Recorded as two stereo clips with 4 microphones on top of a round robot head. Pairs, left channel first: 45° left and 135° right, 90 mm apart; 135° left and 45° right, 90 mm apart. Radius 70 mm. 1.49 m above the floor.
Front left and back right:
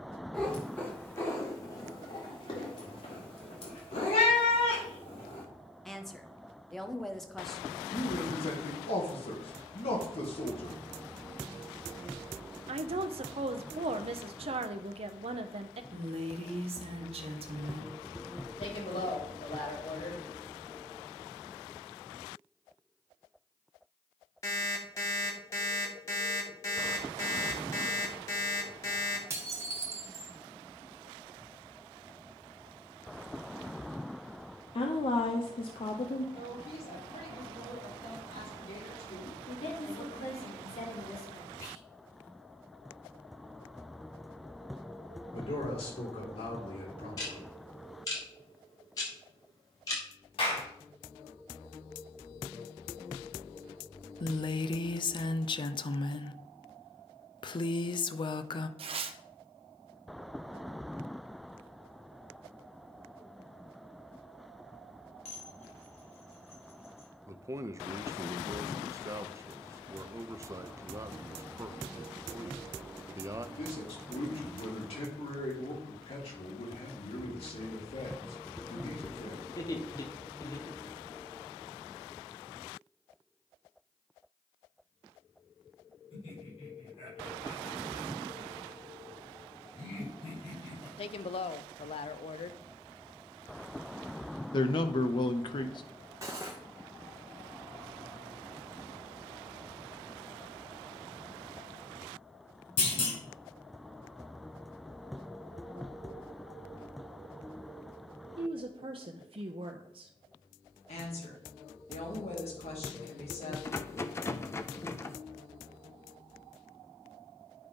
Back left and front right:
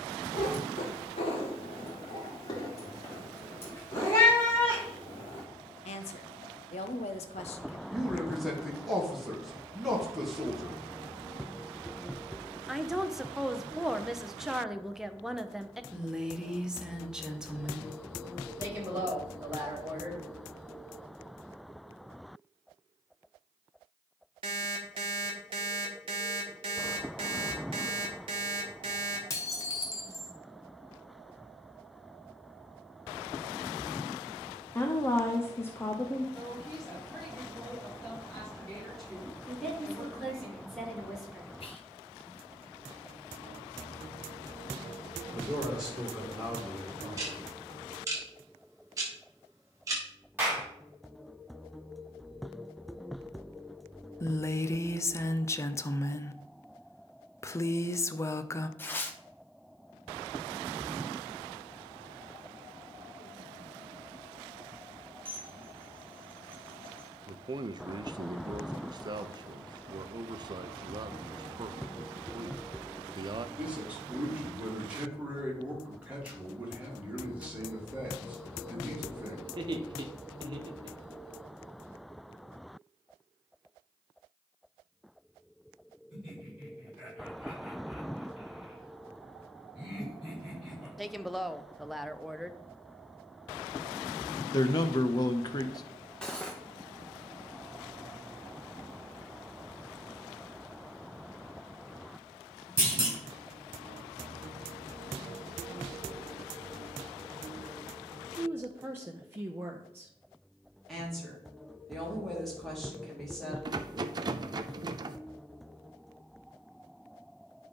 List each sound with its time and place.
0.3 s a cat meowing: 130° left, 1.7 m; by 5.4 s 55° left, 3.5 m
5.8 s a woman speaking: 135° left, 0.7 m
7.9 s a man speaking: 40° left, 1.7 m
12.7 s a woman speaking: 130° right, 0.6 m
15.9 s a woman speaking: 130° right, 1.3 m
18.6 s a woman speaking: 25° left, 3 m
24.4 s an alarm clock: 10° right, 1.3 m
29.3 s dishes clattering: straight behind, 0.5 m
34.8 s a woman speaking: 70° left, 0.7 m
36.3 s a woman speaking: 45° left, 5 m
39.5 s a woman speaking: 40° left, 2.5 m
41.6 s whispering: 105° left, 1.1 m
45.3 s a man speaking: 35° left, 4.5 m
47.2 s ticking: straight ahead, 1.0 m
50.4 s a clap: 25° left, 4.5 m
54.2 s a woman speaking: 75° left, 0.6 m
58.8 s tearing paper: 155° right, 0.7 m
65.2 s dishes clattering: 60° left, 2.5 m
67.3 s a man speaking: 80° right, 0.6 m
73.6 s a man speaking: 30° left, 2.5 m
79.5 s laughter: 5° right, 1.2 m
86.1 s laughter: 40° left, 5 m
91.0 s a woman speaking: 45° left, 0.5 m
94.5 s a man speaking: 85° left, 0.7 m
96.2 s cutlery clinking: 155° right, 0.6 m
102.8 s a clunk: 30° left, 4.5 m
108.4 s a woman speaking: 110° right, 0.7 m
110.9 s a woman speaking: 45° left, 2.5 m
113.7 s a rattle: 10° right, 0.5 m